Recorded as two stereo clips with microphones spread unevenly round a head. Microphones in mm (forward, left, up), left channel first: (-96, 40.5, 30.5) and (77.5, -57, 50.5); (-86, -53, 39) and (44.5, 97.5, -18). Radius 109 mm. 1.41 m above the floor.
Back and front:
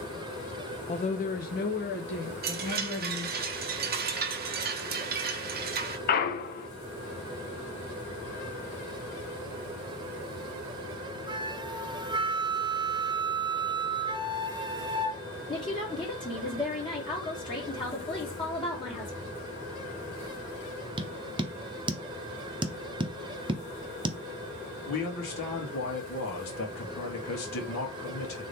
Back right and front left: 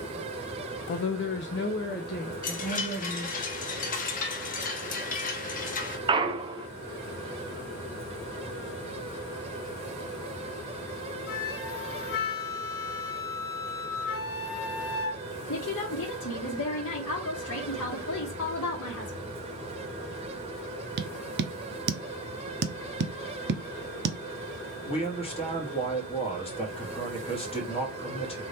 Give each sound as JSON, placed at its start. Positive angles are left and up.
{"t": 0.9, "sound": "a woman speaking", "azimuth_deg": -155, "distance_m": 0.5}
{"t": 2.4, "sound": "a chime", "azimuth_deg": -70, "distance_m": 0.8}
{"t": 6.1, "sound": "a clunk", "azimuth_deg": 110, "distance_m": 0.7}
{"t": 11.3, "sound": "a flute", "azimuth_deg": -100, "distance_m": 0.6}
{"t": 15.5, "sound": "a woman speaking", "azimuth_deg": -140, "distance_m": 1.3}
{"t": 21.0, "sound": "tapping", "azimuth_deg": 40, "distance_m": 0.7}
{"t": 24.9, "sound": "a man speaking", "azimuth_deg": 170, "distance_m": 1.8}